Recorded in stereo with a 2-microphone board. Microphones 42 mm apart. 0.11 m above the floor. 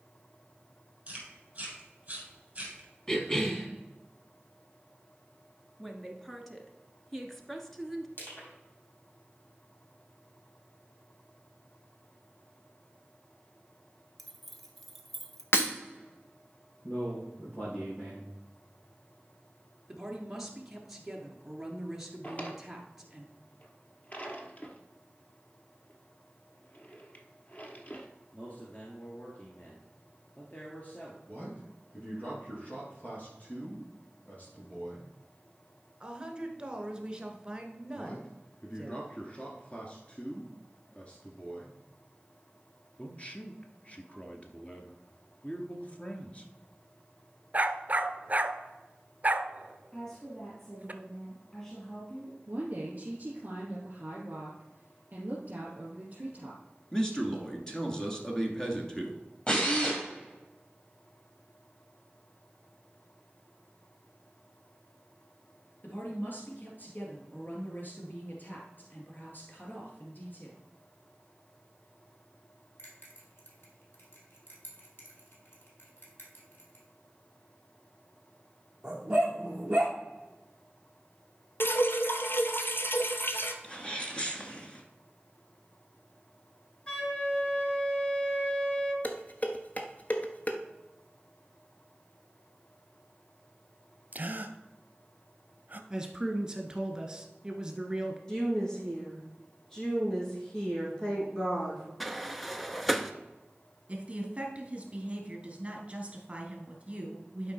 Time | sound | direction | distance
1.1 | chewing | 30° right (ahead or behind) | 4 m
3.1 | a cough | 20° left (ahead or behind) | 2 m
5.8 | a woman speaking | 5° left (ahead or behind) | 1.1 m
8.2 | crushing | 55° left (ahead or behind) | 4 m
14.2 | keys jangling | 5° left (ahead or behind) | 0.9 m
15.5 | breaking glass | 70° left (ahead or behind) | 2 m
16.8 | a man speaking | 40° left (ahead or behind) | 3 m
19.9 | a woman speaking | 10° right (ahead or behind) | 1.6 m
22.2 | a drawer | 40° left (ahead or behind) | 1.2 m
28.3 | a man speaking | 40° left (ahead or behind) | 1.7 m
31.3 | a man speaking | 35° left (ahead or behind) | 3 m
36.0 | a woman speaking | 20° right (ahead or behind) | 1.1 m
37.9 | a man speaking | 30° left (ahead or behind) | 1.3 m
43.0 | a man speaking | 35° left (ahead or behind) | 1.3 m
47.5 | a dog barking | 35° right (ahead or behind) | 0.6 m
49.9 | a woman speaking | 25° left (ahead or behind) | 2.5 m
52.5 | a woman speaking | 45° right (ahead or behind) | 3 m
56.9 | a man speaking | 15° left (ahead or behind) | 1.5 m
59.5 | a drill | 35° left (ahead or behind) | 3.5 m
65.8 | a woman speaking | 50° left (ahead or behind) | 1.9 m
72.8 | a bell | 60° left (ahead or behind) | 2.5 m
78.8 | a dog barking | 20° right (ahead or behind) | 2.5 m
81.6 | dripping | 65° left (ahead or behind) | 0.7 m
83.6 | a sneeze | 25° left (ahead or behind) | 1.3 m
86.9 | a flute | 25° left (ahead or behind) | 1.7 m
89.0 | dishes clattering | 40° left (ahead or behind) | 1.0 m
94.1 | a gasp | 40° right (ahead or behind) | 0.7 m
95.9 | a man speaking | 15° right (ahead or behind) | 1.3 m
98.3 | a woman speaking | 15° left (ahead or behind) | 4 m
102.0 | a sliding door | centre (ahead or behind) | 0.5 m
103.9 | a woman speaking | 30° right (ahead or behind) | 1.7 m